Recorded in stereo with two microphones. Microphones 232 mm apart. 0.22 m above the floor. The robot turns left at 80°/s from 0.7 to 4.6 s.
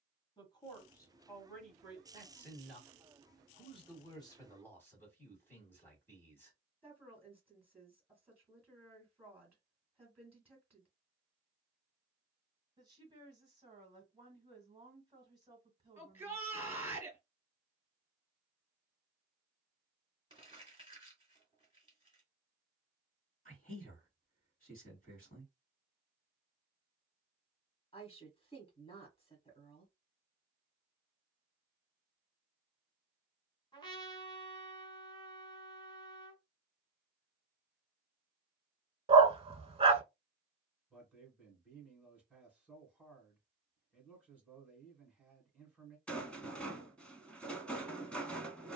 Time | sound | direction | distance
0.4 | a woman speaking | 20° left (ahead or behind) | 1.3 m
2.1 | a man speaking | 15° right (ahead or behind) | 1.7 m
6.8 | a woman speaking | 5° right (ahead or behind) | 1.6 m
12.8 | a woman speaking | 20° right (ahead or behind) | 1.6 m
16.0 | a shout | 10° right (ahead or behind) | 1.5 m
20.3 | crumpling | 20° right (ahead or behind) | 1.8 m
23.4 | a man speaking | 35° left (ahead or behind) | 1.7 m
27.9 | a woman speaking | 25° left (ahead or behind) | 1.3 m
33.7 | a trumpet | 20° left (ahead or behind) | 1.8 m
39.1 | a dog barking | 25° right (ahead or behind) | 0.5 m
40.9 | a man speaking | 5° left (ahead or behind) | 1.4 m
46.1 | a rattle | 5° left (ahead or behind) | 0.7 m